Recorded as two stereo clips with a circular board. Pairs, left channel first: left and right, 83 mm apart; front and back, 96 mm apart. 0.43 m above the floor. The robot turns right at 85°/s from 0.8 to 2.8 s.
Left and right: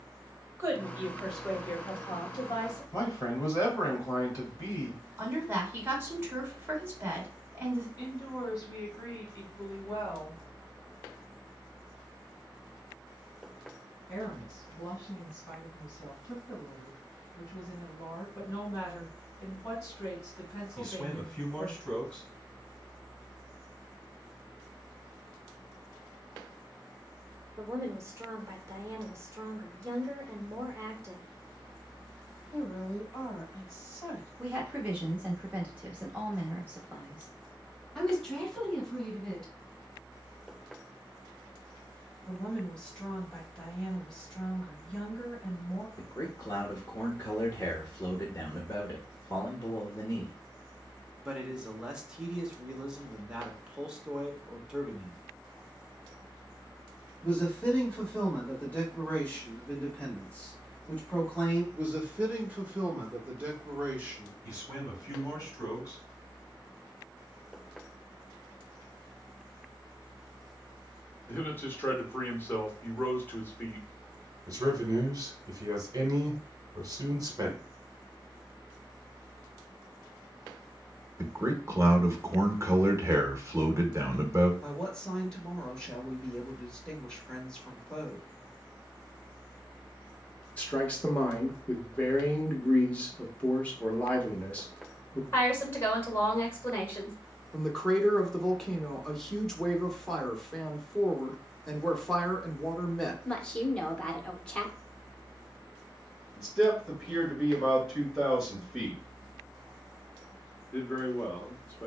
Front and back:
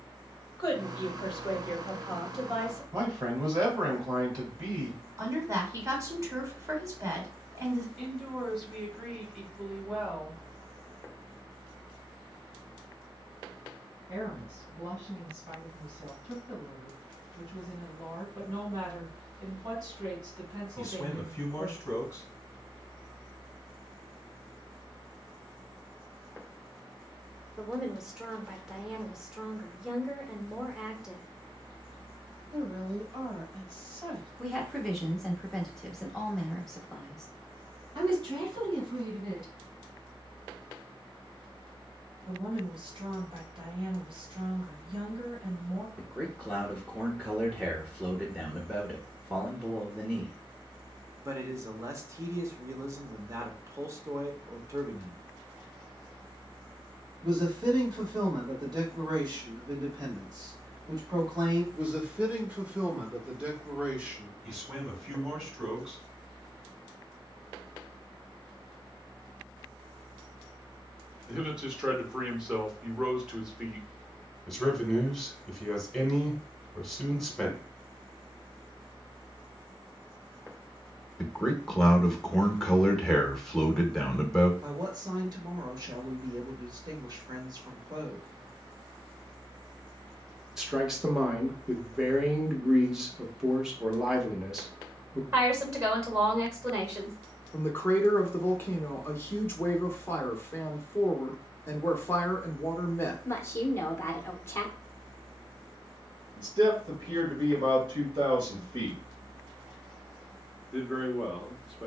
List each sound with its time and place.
0.6 s a woman speaking: 40° right, 1.7 m; by 2.8 s 130° left, 1.7 m
2.9 s a man speaking: 135° left, 1.7 m
5.2 s a woman speaking: 145° right, 1.3 m
8.0 s a woman speaking: 110° left, 1.4 m
14.1 s a woman speaking: 135° left, 2.5 m
18.4 s a woman speaking: 135° left, 2.5 m
20.8 s a man speaking: 20° left, 1.5 m
27.6 s a woman speaking: 100° right, 1.1 m
32.5 s a woman speaking: 140° left, 2 m
34.4 s a woman speaking: 85° right, 0.9 m
38.0 s a woman speaking: 170° left, 2 m
42.3 s a woman speaking: 170° left, 2.5 m
46.0 s a man speaking: 110° left, 0.9 m
51.2 s a man speaking: 165° right, 0.8 m
57.2 s a man speaking: 155° left, 1.3 m
61.7 s a man speaking: 125° right, 1.0 m
64.4 s a man speaking: 115° left, 1.6 m
71.3 s a man speaking: 105° left, 1.0 m
74.5 s a man speaking: 85° right, 1.2 m
81.2 s a man speaking: 80° right, 0.8 m
84.6 s a woman speaking: 165° left, 1.2 m
90.6 s a man speaking: 105° left, 0.8 m
95.3 s a woman speaking: 135° left, 1.8 m
97.5 s a woman speaking: 10° left, 0.8 m
103.2 s a woman speaking: 25° left, 0.8 m
106.4 s a man speaking: straight behind, 2 m
110.7 s a man speaking: 100° left, 0.8 m